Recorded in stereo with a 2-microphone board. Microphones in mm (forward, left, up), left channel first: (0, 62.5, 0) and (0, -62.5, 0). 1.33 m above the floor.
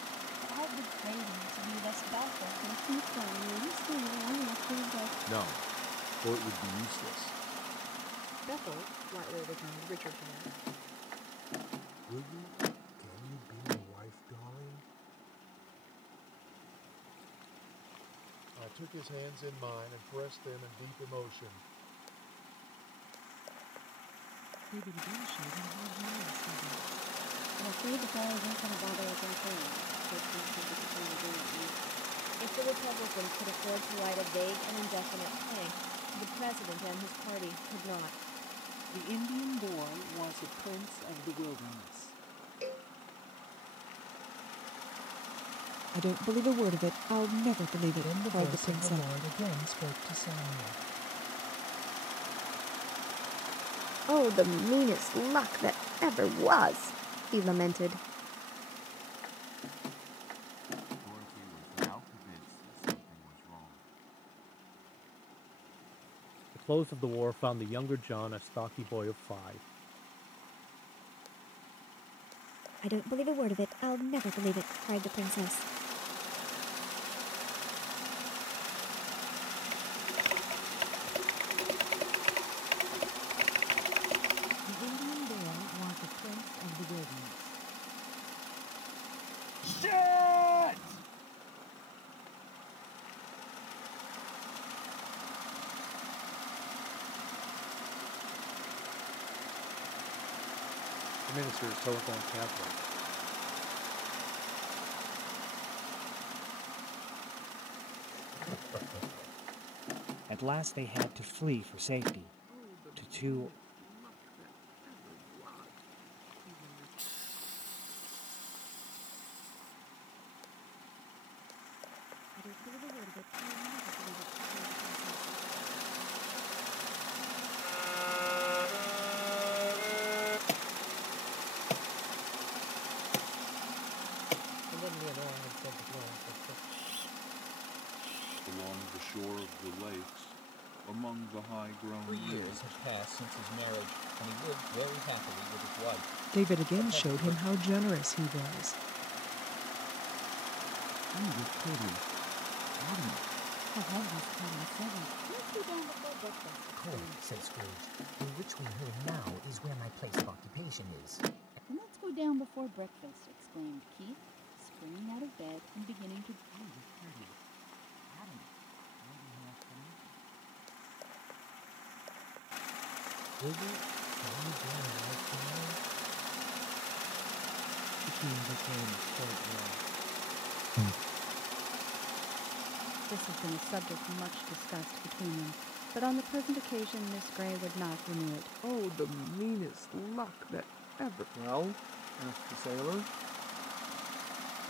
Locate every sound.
0.4 s a woman speaking: 40° right (ahead or behind); by 2.6 s 65° right (ahead or behind)
2.6 s a woman speaking: 20° right (ahead or behind)
5.3 s a man speaking: 40° left (ahead or behind)
8.5 s a woman speaking: 5° left (ahead or behind)
12.1 s a man speaking: 30° left (ahead or behind)
18.6 s a man speaking: 40° right (ahead or behind)
24.7 s a woman speaking: 55° right (ahead or behind)
27.6 s a woman speaking: 50° left (ahead or behind)
32.4 s a woman speaking: 80° left
38.9 s a woman speaking: 80° left
42.6 s a cowbell: 75° right (ahead or behind)
45.9 s a woman speaking: 55° right (ahead or behind)
48.0 s a woman speaking: 40° left (ahead or behind)
54.1 s a woman speaking: 25° right (ahead or behind)
61.0 s a man speaking: 20° left (ahead or behind)
66.5 s a man speaking: 20° left (ahead or behind)
72.8 s a woman speaking: 70° left (ahead or behind)
79.7 s typing on a keyboard: 55° right (ahead or behind)
84.7 s a woman speaking: 60° left (ahead or behind)
89.6 s a shout: 60° left (ahead or behind)
101.3 s a man speaking: 5° left (ahead or behind)
108.1 s laughter: 25° left (ahead or behind)
110.3 s a man speaking: 55° right (ahead or behind)
112.5 s a woman speaking: 15° right (ahead or behind)
117.0 s a hiss: 80° right
122.3 s a woman speaking: 5° left (ahead or behind)
127.6 s a violin: 15° left (ahead or behind)
130.5 s an alarm: 60° left (ahead or behind)
134.7 s a man speaking: 60° right (ahead or behind)
136.7 s a camera shutter: 80° right
138.5 s a man speaking: centre (ahead or behind)
142.1 s a man speaking: 50° left (ahead or behind)
146.3 s a woman speaking: 5° right (ahead or behind)
151.1 s a man speaking: 75° right (ahead or behind)
153.8 s a woman speaking: 35° right (ahead or behind)
155.2 s a woman speaking: 60° right (ahead or behind)
156.8 s a man speaking: 30° right (ahead or behind)
161.7 s a woman speaking: 55° right (ahead or behind)
166.5 s a man speaking: 5° right (ahead or behind)
173.4 s a man speaking: 75° right (ahead or behind)
178.1 s a woman speaking: 80° right
180.8 s breathing: 10° left (ahead or behind)
183.1 s a woman speaking: 10° right (ahead or behind)
188.6 s a woman speaking: 25° left (ahead or behind)
191.3 s a man speaking: 20° right (ahead or behind)